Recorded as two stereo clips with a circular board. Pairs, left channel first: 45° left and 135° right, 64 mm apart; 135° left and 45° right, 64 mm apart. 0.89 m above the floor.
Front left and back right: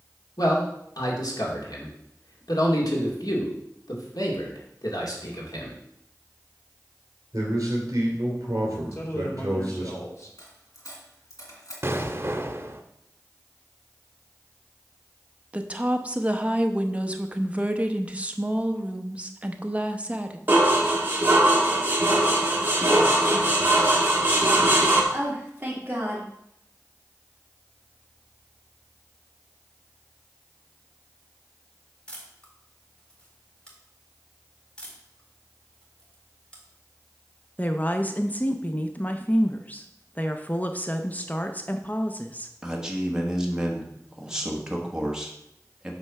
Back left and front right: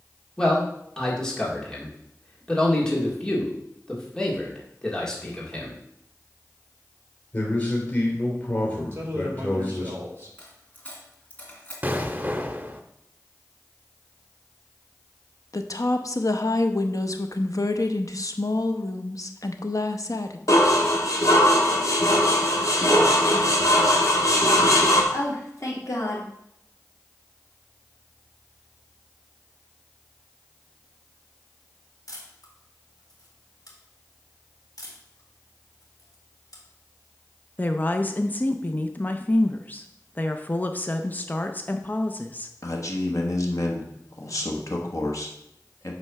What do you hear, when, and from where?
0.4 s a man speaking: 55° left, 2.0 m
7.3 s a man speaking: 165° right, 3 m
8.9 s a man speaking: 5° left, 1.9 m
10.4 s a dropped coin: 70° left, 2 m
11.8 s an explosion: 100° right, 0.6 m
15.5 s a woman speaking: 155° left, 0.7 m
20.5 s dishes clattering: 165° left, 1.4 m
25.1 s a woman speaking: 165° left, 1.9 m
32.1 s a camera shutter: 120° left, 2.0 m
37.6 s a woman speaking: 90° left, 0.5 m
42.6 s a man speaking: 145° left, 1.2 m